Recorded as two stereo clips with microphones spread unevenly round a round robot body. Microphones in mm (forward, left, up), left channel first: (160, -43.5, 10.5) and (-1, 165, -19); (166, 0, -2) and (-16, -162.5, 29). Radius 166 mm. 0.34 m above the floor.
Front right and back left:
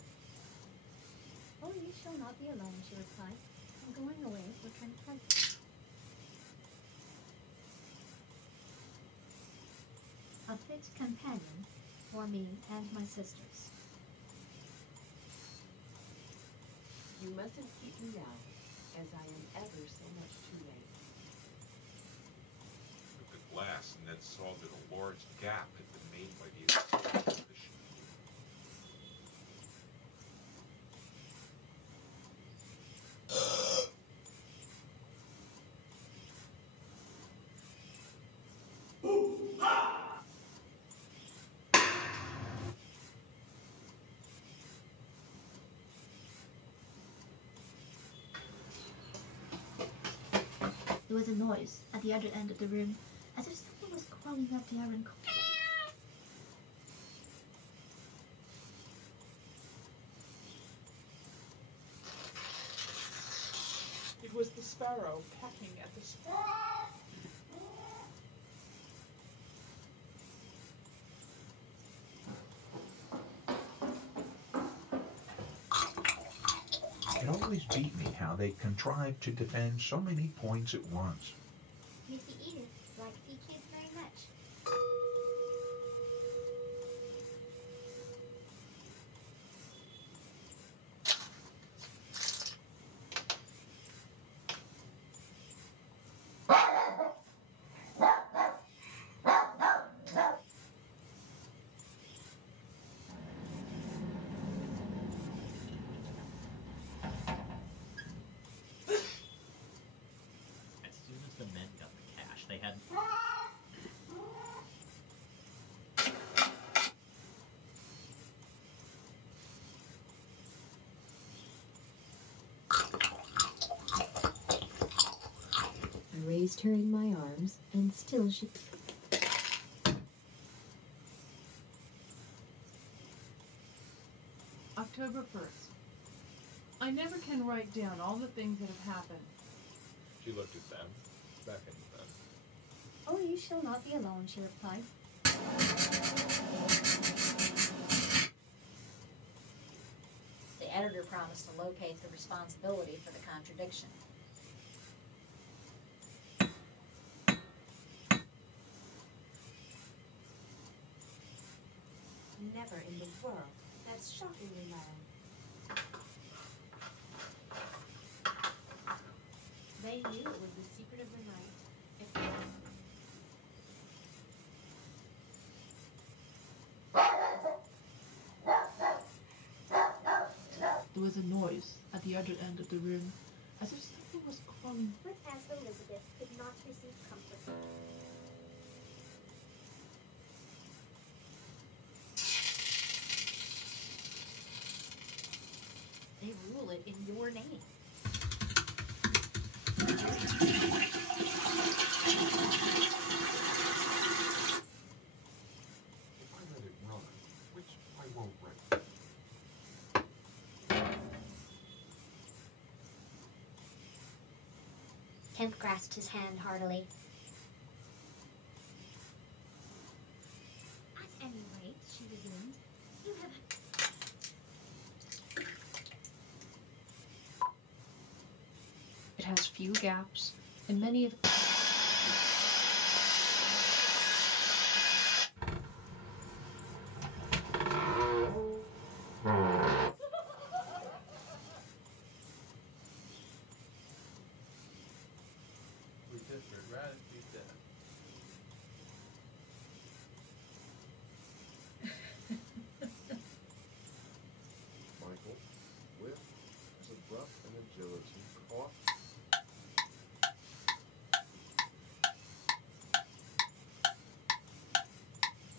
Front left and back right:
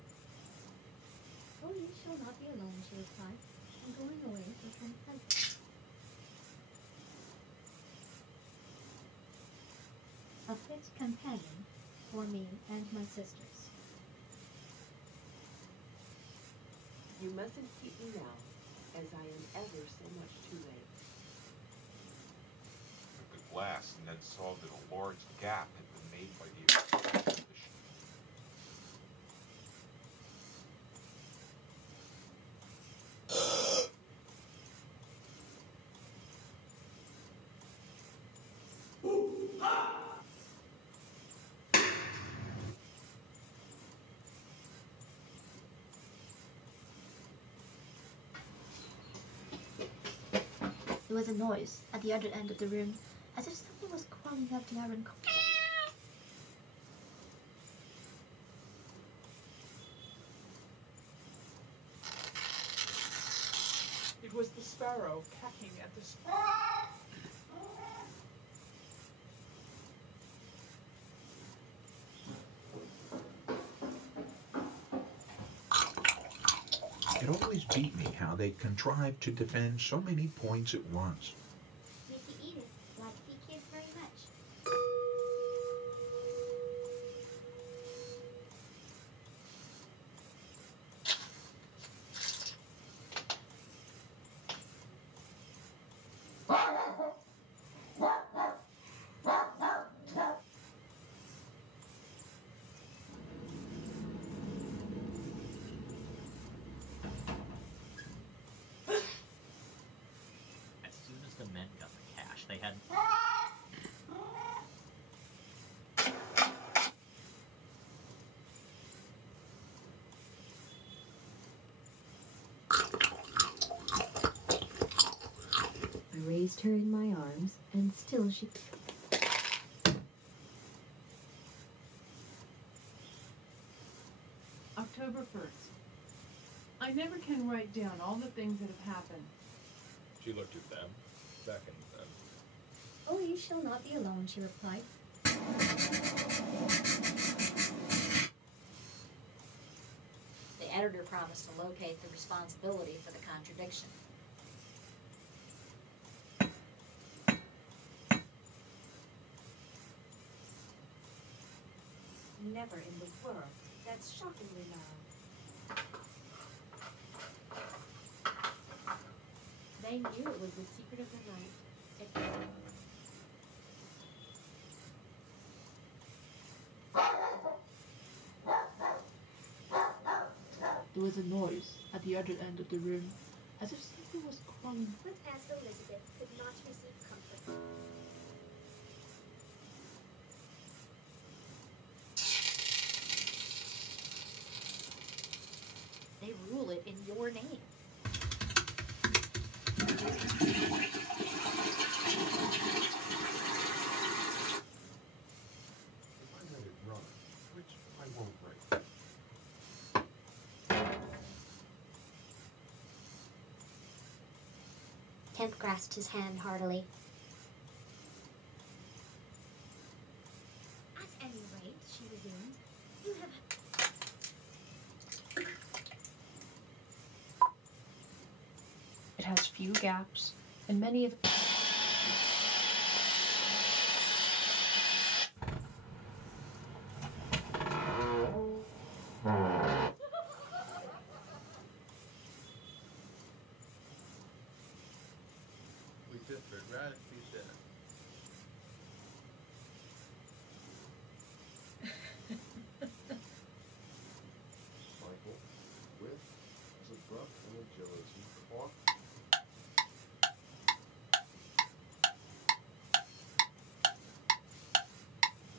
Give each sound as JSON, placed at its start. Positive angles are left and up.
{"t": 1.6, "sound": "a woman speaking", "azimuth_deg": 45, "distance_m": 1.0}
{"t": 5.3, "sound": "crumpling", "azimuth_deg": 130, "distance_m": 1.2}
{"t": 10.5, "sound": "a woman speaking", "azimuth_deg": 140, "distance_m": 1.3}
{"t": 17.2, "sound": "a woman speaking", "azimuth_deg": -55, "distance_m": 1.8}
{"t": 23.2, "sound": "a man speaking", "azimuth_deg": -50, "distance_m": 2.0}
{"t": 26.7, "sound": "breaking glass", "azimuth_deg": -100, "distance_m": 1.3}
{"t": 33.3, "sound": "breathing", "azimuth_deg": -45, "distance_m": 0.9}
{"t": 39.0, "sound": "a shout", "azimuth_deg": 95, "distance_m": 1.3}
{"t": 41.7, "sound": "a clap", "azimuth_deg": 40, "distance_m": 0.9}
{"t": 48.3, "sound": "running footsteps", "azimuth_deg": 80, "distance_m": 1.5}
{"t": 51.1, "sound": "a woman speaking", "azimuth_deg": -40, "distance_m": 2.5}
{"t": 55.2, "sound": "a cat meowing", "azimuth_deg": -95, "distance_m": 0.8}
{"t": 62.0, "sound": "tearing paper", "azimuth_deg": -105, "distance_m": 0.8}
{"t": 64.2, "sound": "a woman speaking", "azimuth_deg": 115, "distance_m": 1.3}
{"t": 66.2, "sound": "a cat meowing", "azimuth_deg": -155, "distance_m": 0.7}
{"t": 72.3, "sound": "footsteps", "azimuth_deg": 175, "distance_m": 0.8}
{"t": 75.7, "sound": "chewing", "azimuth_deg": -95, "distance_m": 1.5}
{"t": 77.2, "sound": "a man speaking", "azimuth_deg": -165, "distance_m": 1.0}
{"t": 82.1, "sound": "a woman speaking", "azimuth_deg": 120, "distance_m": 1.0}
{"t": 84.7, "sound": "a clink", "azimuth_deg": -95, "distance_m": 1.7}
{"t": 91.0, "sound": "a zipper", "azimuth_deg": 75, "distance_m": 1.0}
{"t": 93.1, "sound": "a crack", "azimuth_deg": 120, "distance_m": 1.6}
{"t": 96.5, "sound": "a dog barking", "azimuth_deg": 115, "distance_m": 0.7}
{"t": 103.1, "sound": "a sliding door", "azimuth_deg": 55, "distance_m": 1.3}
{"t": 108.9, "sound": "a sneeze", "azimuth_deg": -20, "distance_m": 1.2}
{"t": 110.8, "sound": "a man speaking", "azimuth_deg": -45, "distance_m": 2.0}
{"t": 112.9, "sound": "a cat meowing", "azimuth_deg": -100, "distance_m": 0.6}
{"t": 116.0, "sound": "chopping", "azimuth_deg": -35, "distance_m": 1.4}
{"t": 122.7, "sound": "chewing", "azimuth_deg": -55, "distance_m": 1.5}
{"t": 126.1, "sound": "a woman speaking", "azimuth_deg": 0, "distance_m": 0.8}
{"t": 128.6, "sound": "a pop", "azimuth_deg": -35, "distance_m": 0.7}
{"t": 129.8, "sound": "a door slam", "azimuth_deg": -90, "distance_m": 0.9}
{"t": 134.8, "sound": "a woman speaking", "azimuth_deg": 110, "distance_m": 1.0}
{"t": 140.2, "sound": "a man speaking", "azimuth_deg": -175, "distance_m": 0.9}
{"t": 143.1, "sound": "a woman speaking", "azimuth_deg": -90, "distance_m": 1.8}
{"t": 145.2, "sound": "writing", "azimuth_deg": 120, "distance_m": 1.3}
{"t": 150.6, "sound": "a woman speaking", "azimuth_deg": -100, "distance_m": 1.9}
{"t": 156.4, "sound": "hammering", "azimuth_deg": 135, "distance_m": 1.2}
{"t": 162.4, "sound": "a woman speaking", "azimuth_deg": 125, "distance_m": 2.0}
{"t": 165.7, "sound": "scissors", "azimuth_deg": 140, "distance_m": 1.5}
{"t": 169.8, "sound": "a woman speaking", "azimuth_deg": -45, "distance_m": 1.2}
{"t": 172.2, "sound": "dishes clattering", "azimuth_deg": 125, "distance_m": 1.3}
{"t": 176.9, "sound": "a dog barking", "azimuth_deg": 70, "distance_m": 1.1}
{"t": 180.9, "sound": "a woman speaking", "azimuth_deg": -5, "distance_m": 1.6}
{"t": 185.0, "sound": "a woman speaking", "azimuth_deg": -140, "distance_m": 1.0}
{"t": 187.5, "sound": "a guitar", "azimuth_deg": 145, "distance_m": 1.4}
{"t": 192.2, "sound": "frying", "azimuth_deg": -85, "distance_m": 1.2}
{"t": 196.2, "sound": "a man speaking", "azimuth_deg": -40, "distance_m": 1.0}
{"t": 198.1, "sound": "typing on a keyboard", "azimuth_deg": -30, "distance_m": 1.1}
{"t": 199.8, "sound": "a toilet flushing", "azimuth_deg": 110, "distance_m": 1.5}
{"t": 206.2, "sound": "a man speaking", "azimuth_deg": 125, "distance_m": 2.0}
{"t": 208.7, "sound": "chopping", "azimuth_deg": 55, "distance_m": 1.4}
{"t": 210.7, "sound": "dishes clattering", "azimuth_deg": -35, "distance_m": 1.3}
{"t": 215.3, "sound": "a woman speaking", "azimuth_deg": -60, "distance_m": 1.6}
{"t": 220.9, "sound": "a woman speaking", "azimuth_deg": -40, "distance_m": 2.5}
{"t": 223.5, "sound": "a crack", "azimuth_deg": -50, "distance_m": 1.6}
{"t": 229.2, "sound": "a woman speaking", "azimuth_deg": -35, "distance_m": 1.6}
{"t": 231.2, "sound": "sawing", "azimuth_deg": 25, "distance_m": 0.6}
{"t": 235.4, "sound": "a door slam", "azimuth_deg": 125, "distance_m": 1.8}
{"t": 240.0, "sound": "laughter", "azimuth_deg": 25, "distance_m": 1.5}
{"t": 246.1, "sound": "a man speaking", "azimuth_deg": -120, "distance_m": 1.1}
{"t": 251.8, "sound": "a giggle", "azimuth_deg": -40, "distance_m": 1.1}
{"t": 255.0, "sound": "a man speaking", "azimuth_deg": 105, "distance_m": 1.0}
{"t": 258.9, "sound": "ticking", "azimuth_deg": -80, "distance_m": 1.3}